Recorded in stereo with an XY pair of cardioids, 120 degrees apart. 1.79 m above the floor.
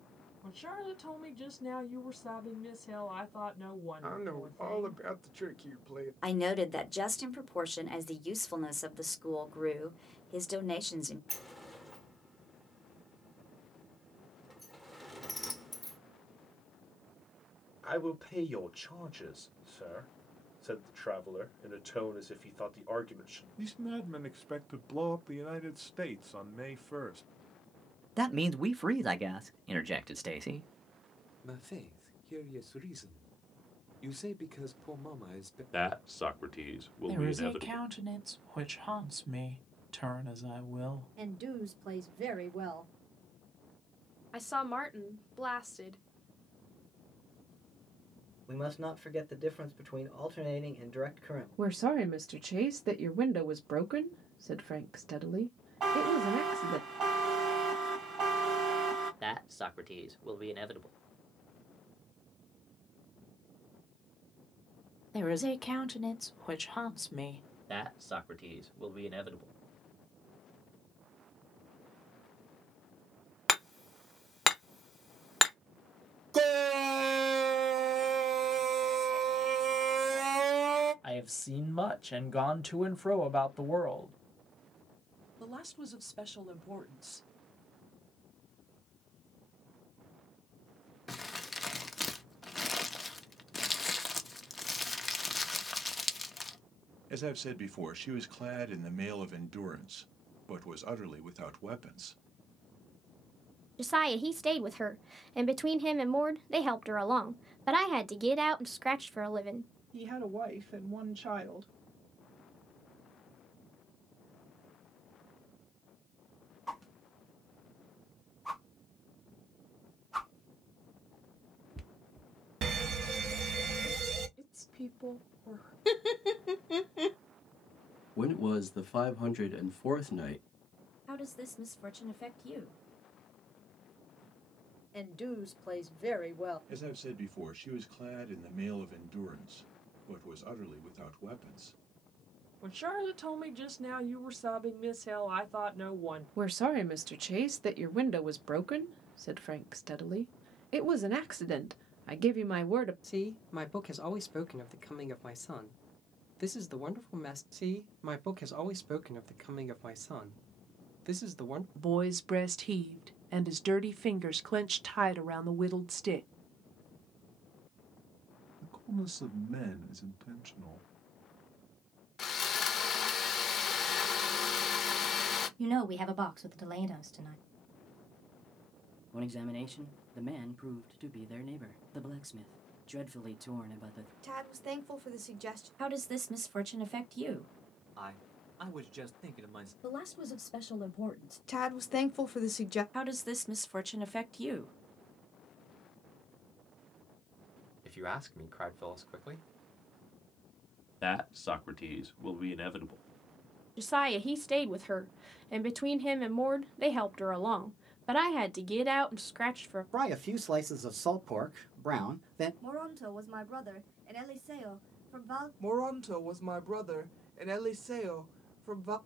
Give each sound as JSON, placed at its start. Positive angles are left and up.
{"t": 0.4, "sound": "a woman speaking", "azimuth_deg": 5, "distance_m": 1.2}
{"t": 4.0, "sound": "a man speaking", "azimuth_deg": -20, "distance_m": 0.8}
{"t": 6.2, "sound": "a woman speaking", "azimuth_deg": 5, "distance_m": 0.8}
{"t": 11.3, "sound": "a sliding door", "azimuth_deg": 0, "distance_m": 0.9}
{"t": 17.8, "sound": "a man speaking", "azimuth_deg": 0, "distance_m": 0.9}
{"t": 23.6, "sound": "a man speaking", "azimuth_deg": -10, "distance_m": 0.6}
{"t": 28.2, "sound": "a man speaking", "azimuth_deg": -25, "distance_m": 0.5}
{"t": 31.4, "sound": "a man speaking", "azimuth_deg": 0, "distance_m": 0.7}
{"t": 35.7, "sound": "a man speaking", "azimuth_deg": 5, "distance_m": 0.7}
{"t": 37.1, "sound": "a woman speaking", "azimuth_deg": -20, "distance_m": 1.0}
{"t": 41.2, "sound": "a woman speaking", "azimuth_deg": -70, "distance_m": 0.8}
{"t": 44.3, "sound": "a woman speaking", "azimuth_deg": 5, "distance_m": 0.7}
{"t": 48.5, "sound": "a man speaking", "azimuth_deg": -5, "distance_m": 0.9}
{"t": 51.6, "sound": "a woman speaking", "azimuth_deg": -65, "distance_m": 0.5}
{"t": 55.8, "sound": "a buzzer", "azimuth_deg": -55, "distance_m": 1.0}
{"t": 59.2, "sound": "a man speaking", "azimuth_deg": -15, "distance_m": 0.8}
{"t": 65.1, "sound": "a woman speaking", "azimuth_deg": 10, "distance_m": 0.8}
{"t": 67.7, "sound": "a man speaking", "azimuth_deg": -30, "distance_m": 0.9}
{"t": 73.5, "sound": "hammering", "azimuth_deg": 10, "distance_m": 1.0}
{"t": 76.3, "sound": "a shout", "azimuth_deg": -40, "distance_m": 0.6}
{"t": 81.0, "sound": "a man speaking", "azimuth_deg": 5, "distance_m": 1.1}
{"t": 85.4, "sound": "a woman speaking", "azimuth_deg": -15, "distance_m": 1.0}
{"t": 91.1, "sound": "crumpling", "azimuth_deg": 10, "distance_m": 0.5}
{"t": 97.1, "sound": "a man speaking", "azimuth_deg": -60, "distance_m": 0.6}
{"t": 103.8, "sound": "a woman speaking", "azimuth_deg": -25, "distance_m": 0.5}
{"t": 109.9, "sound": "a woman speaking", "azimuth_deg": -65, "distance_m": 1.1}
{"t": 116.7, "sound": "a whoosh", "azimuth_deg": -5, "distance_m": 0.6}
{"t": 122.6, "sound": "a fire alarm", "azimuth_deg": -60, "distance_m": 1.1}
{"t": 124.4, "sound": "a woman speaking", "azimuth_deg": 5, "distance_m": 1.1}
{"t": 125.8, "sound": "laughter", "azimuth_deg": 10, "distance_m": 0.6}
{"t": 128.2, "sound": "a man speaking", "azimuth_deg": 60, "distance_m": 0.8}
{"t": 131.1, "sound": "a woman speaking", "azimuth_deg": 30, "distance_m": 0.8}
{"t": 134.9, "sound": "a woman speaking", "azimuth_deg": 0, "distance_m": 1.0}
{"t": 136.7, "sound": "a man speaking", "azimuth_deg": -70, "distance_m": 1.0}
{"t": 142.6, "sound": "a woman speaking", "azimuth_deg": -55, "distance_m": 0.7}
{"t": 146.4, "sound": "a woman speaking", "azimuth_deg": -65, "distance_m": 0.6}
{"t": 153.0, "sound": "a man speaking", "azimuth_deg": 10, "distance_m": 0.6}
{"t": 157.5, "sound": "a man speaking", "azimuth_deg": -60, "distance_m": 0.6}
{"t": 161.8, "sound": "a woman speaking", "azimuth_deg": -60, "distance_m": 0.5}
{"t": 168.6, "sound": "a man speaking", "azimuth_deg": -55, "distance_m": 1.0}
{"t": 172.2, "sound": "sawing", "azimuth_deg": 45, "distance_m": 0.6}
{"t": 175.6, "sound": "a woman speaking", "azimuth_deg": -55, "distance_m": 1.0}
{"t": 179.1, "sound": "a man speaking", "azimuth_deg": -10, "distance_m": 0.6}
{"t": 184.2, "sound": "a woman speaking", "azimuth_deg": -60, "distance_m": 0.9}
{"t": 185.8, "sound": "a woman speaking", "azimuth_deg": -60, "distance_m": 1.0}
{"t": 188.0, "sound": "a man speaking", "azimuth_deg": -45, "distance_m": 0.7}
{"t": 189.8, "sound": "a woman speaking", "azimuth_deg": 60, "distance_m": 0.7}
{"t": 191.5, "sound": "a woman speaking", "azimuth_deg": 40, "distance_m": 0.7}
{"t": 192.9, "sound": "a woman speaking", "azimuth_deg": -5, "distance_m": 0.6}
{"t": 197.8, "sound": "a man speaking", "azimuth_deg": -5, "distance_m": 1.0}
{"t": 201.0, "sound": "a man speaking", "azimuth_deg": 30, "distance_m": 0.9}
{"t": 203.8, "sound": "a woman speaking", "azimuth_deg": -20, "distance_m": 0.6}
{"t": 209.9, "sound": "a man speaking", "azimuth_deg": -60, "distance_m": 0.7}
{"t": 212.6, "sound": "a woman speaking", "azimuth_deg": -70, "distance_m": 1.1}
{"t": 215.6, "sound": "a woman speaking", "azimuth_deg": -45, "distance_m": 0.8}